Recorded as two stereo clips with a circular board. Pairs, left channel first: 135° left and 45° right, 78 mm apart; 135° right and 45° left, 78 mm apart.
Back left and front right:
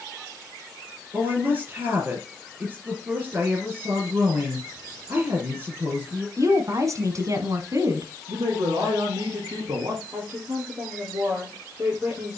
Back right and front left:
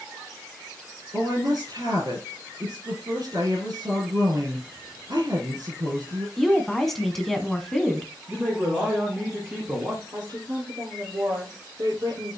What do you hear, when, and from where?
1.1 s a woman speaking: 20° left, 5 m
6.4 s a woman speaking: 50° right, 1.4 m
8.3 s a man speaking: 15° right, 4 m
10.1 s a woman speaking: 10° left, 4.5 m